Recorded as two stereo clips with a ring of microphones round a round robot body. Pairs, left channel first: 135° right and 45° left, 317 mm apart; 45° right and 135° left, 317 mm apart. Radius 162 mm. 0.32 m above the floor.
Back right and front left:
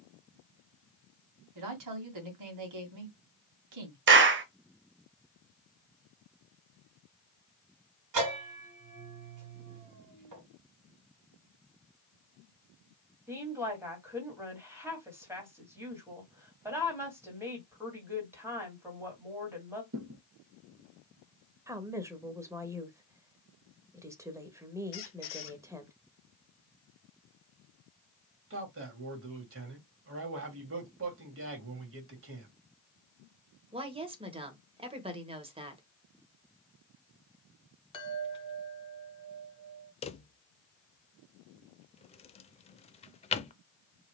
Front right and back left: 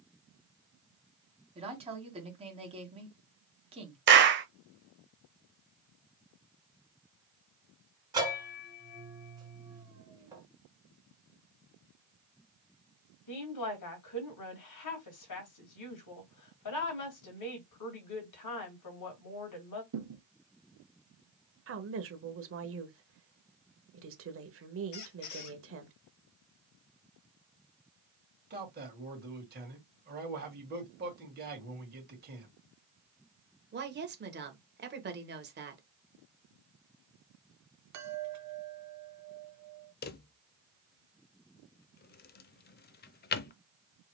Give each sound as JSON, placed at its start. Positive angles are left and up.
{"t": 1.6, "sound": "a woman speaking", "azimuth_deg": 65, "distance_m": 2.5}
{"t": 4.1, "sound": "a clap", "azimuth_deg": 90, "distance_m": 1.1}
{"t": 8.1, "sound": "a bell", "azimuth_deg": 60, "distance_m": 2.5}
{"t": 13.3, "sound": "a woman speaking", "azimuth_deg": -35, "distance_m": 2.5}
{"t": 19.9, "sound": "a thud", "azimuth_deg": 95, "distance_m": 1.5}
{"t": 21.7, "sound": "a woman speaking", "azimuth_deg": 120, "distance_m": 1.1}
{"t": 24.9, "sound": "a squeak", "azimuth_deg": -85, "distance_m": 1.6}
{"t": 28.5, "sound": "a man speaking", "azimuth_deg": 85, "distance_m": 2.5}
{"t": 33.7, "sound": "a woman speaking", "azimuth_deg": 105, "distance_m": 1.3}
{"t": 37.9, "sound": "a chime", "azimuth_deg": 155, "distance_m": 1.6}
{"t": 40.0, "sound": "a drawer", "azimuth_deg": -80, "distance_m": 0.5}